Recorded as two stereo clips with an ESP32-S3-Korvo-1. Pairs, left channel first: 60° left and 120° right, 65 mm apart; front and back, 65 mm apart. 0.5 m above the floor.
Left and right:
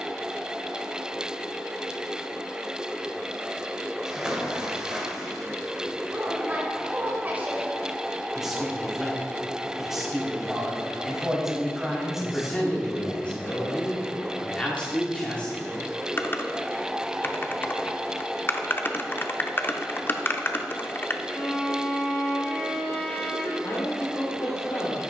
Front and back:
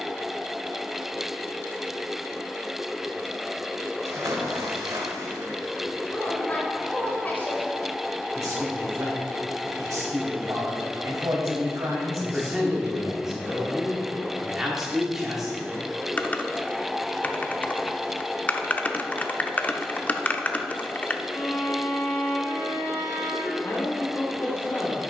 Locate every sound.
4.0 s a splash: 165° left, 1.3 m
6.1 s a woman speaking: 60° right, 1.7 m
8.3 s a man speaking: 155° left, 2.5 m
12.2 s a man speaking: 105° left, 1.2 m
16.2 s typing on a keyboard: 45° left, 0.5 m
21.3 s a violin: 130° left, 1.9 m
23.6 s a man speaking: 50° left, 1.2 m